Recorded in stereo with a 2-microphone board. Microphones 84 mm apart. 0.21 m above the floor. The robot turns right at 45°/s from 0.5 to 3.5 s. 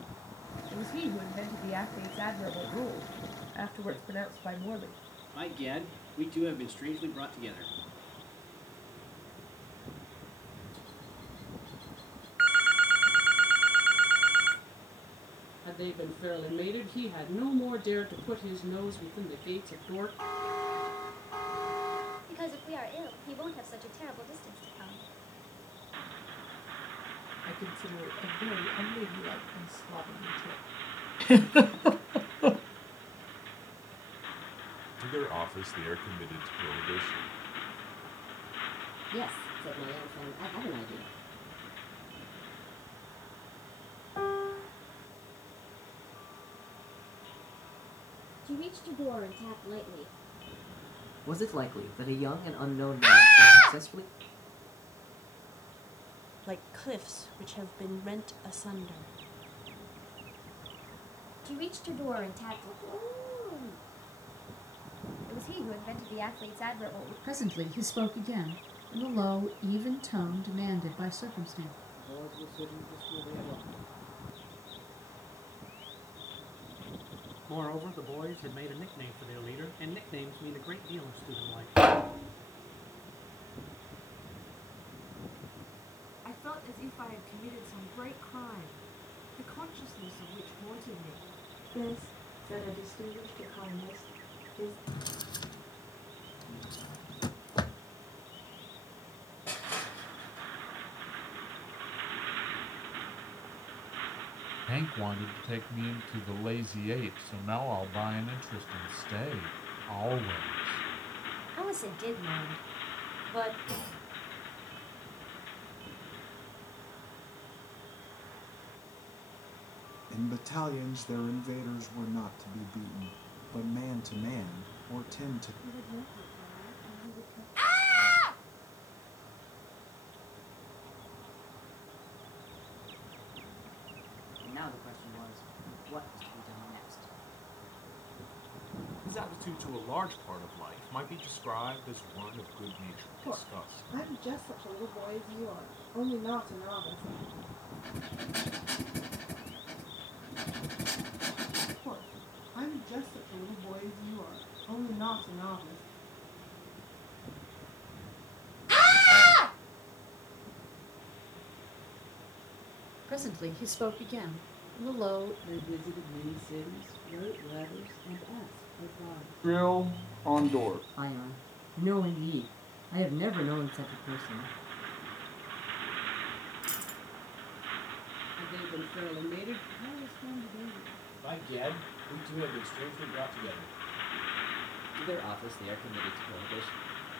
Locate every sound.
0.7 s a woman speaking: 5° right, 1.1 m; by 5.0 s 120° left, 1.1 m
5.3 s a man speaking: 10° left (ahead or behind), 2.5 m
10.7 s a bird: 20° left (ahead or behind), 2.5 m
12.4 s a phone ringing: 15° right (ahead or behind), 0.7 m
15.7 s a woman speaking: 65° left (ahead or behind), 3 m
20.2 s a buzzer: 50° left (ahead or behind), 2 m
22.3 s a woman speaking: 10° left (ahead or behind), 1.5 m
27.4 s a woman speaking: 40° left (ahead or behind), 4 m
31.2 s a giggle: 15° left (ahead or behind), 0.9 m
35.0 s a man speaking: 5° left (ahead or behind), 1.0 m
39.1 s a woman speaking: 70° left (ahead or behind), 4.5 m
44.2 s a piano: 55° left (ahead or behind), 2 m
48.5 s a woman speaking: 70° left (ahead or behind), 5 m
51.3 s a man speaking: 30° left (ahead or behind), 2.0 m
53.0 s a scream: 15° left (ahead or behind), 1.4 m
56.5 s a woman speaking: 5° right (ahead or behind), 1.0 m
61.5 s a woman speaking: 30° left (ahead or behind), 2.5 m
62.8 s a cat meowing: 55° left (ahead or behind), 4 m
65.3 s a woman speaking: 25° left (ahead or behind), 1.4 m
67.2 s a woman speaking: 35° right (ahead or behind), 1.7 m
72.0 s a man speaking: 70° left (ahead or behind), 3.5 m
77.5 s a man speaking: 25° left (ahead or behind), 1.2 m
81.8 s knocking: 10° right (ahead or behind), 0.8 m
86.2 s a woman speaking: 20° left (ahead or behind), 2 m
91.7 s a woman speaking: 45° left (ahead or behind), 2 m
94.9 s a drawer: 60° left (ahead or behind), 0.5 m
99.5 s crushing: 25° left (ahead or behind), 4.5 m
104.7 s a man speaking: 15° right (ahead or behind), 1.1 m
111.5 s a woman speaking: 10° right (ahead or behind), 1.6 m
113.7 s a clunk: 65° left (ahead or behind), 2 m
120.1 s a man speaking: 45° left (ahead or behind), 1.7 m
125.6 s a woman speaking: 55° left (ahead or behind), 3 m
127.6 s a scream: 25° left (ahead or behind), 1.4 m
134.4 s a man speaking: 45° left (ahead or behind), 2.5 m
139.1 s a man speaking: 20° left (ahead or behind), 1.2 m
143.2 s a woman speaking: 70° left (ahead or behind), 4.5 m
147.7 s breathing: 25° left (ahead or behind), 1.6 m
151.8 s a woman speaking: 45° left (ahead or behind), 2.0 m
158.7 s a scream: 40° left (ahead or behind), 4 m
163.1 s a woman speaking: 20° right (ahead or behind), 1.3 m
165.4 s a woman speaking: 65° left (ahead or behind), 3.5 m
169.4 s a drill: 10° left (ahead or behind), 0.7 m
171.0 s a man speaking: 45° right (ahead or behind), 1.8 m
176.6 s a dropped coin: 10° right (ahead or behind), 1.8 m
178.4 s a woman speaking: 10° right (ahead or behind), 1.7 m
179.7 s a woman speaking: 25° left (ahead or behind), 3 m
181.2 s a man speaking: 50° left (ahead or behind), 5 m
185.0 s a man speaking: 65° left (ahead or behind), 2.5 m